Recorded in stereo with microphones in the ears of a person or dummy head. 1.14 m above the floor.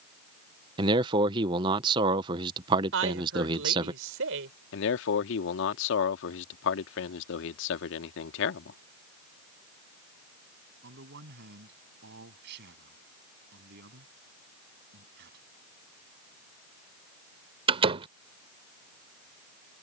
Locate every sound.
0.8 s a man speaking: 20° right (ahead or behind)
2.9 s a woman speaking: 75° right (ahead or behind)
4.7 s a man speaking: 80° left
10.8 s a man speaking: 60° right (ahead or behind)
17.7 s a door slam: 35° right (ahead or behind)